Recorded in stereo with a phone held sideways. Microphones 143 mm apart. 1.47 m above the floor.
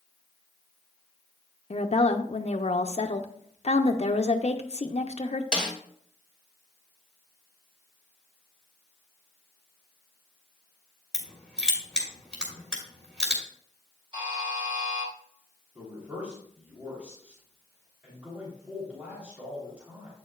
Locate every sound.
1.7 s a woman speaking: 50° left (ahead or behind), 0.5 m
5.5 s a snare drum: 5° right (ahead or behind), 1.7 m
11.1 s crushing: 5° left (ahead or behind), 2.5 m
14.1 s a buzzer: 35° right (ahead or behind), 4.5 m
15.8 s a man speaking: 10° right (ahead or behind), 3.5 m